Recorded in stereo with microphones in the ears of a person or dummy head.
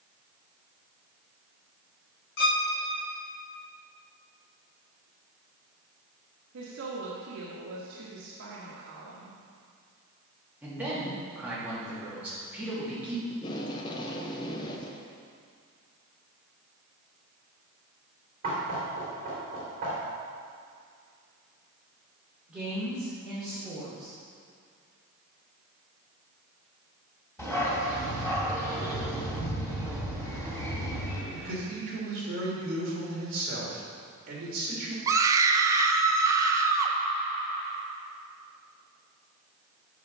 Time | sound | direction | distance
2.4 | a violin | 70° left (ahead or behind) | 1.0 m
6.5 | a woman speaking | 60° right (ahead or behind) | 1.4 m
10.6 | a man speaking | centre (ahead or behind) | 2.5 m
13.3 | tape being pulled | 15° left (ahead or behind) | 0.7 m
18.4 | knocking | 35° right (ahead or behind) | 2.5 m
22.5 | a woman speaking | centre (ahead or behind) | 2.5 m
27.4 | a dog barking | 5° left (ahead or behind) | 2 m
31.3 | a man speaking | 40° right (ahead or behind) | 2.5 m
35.1 | a scream | 25° right (ahead or behind) | 0.6 m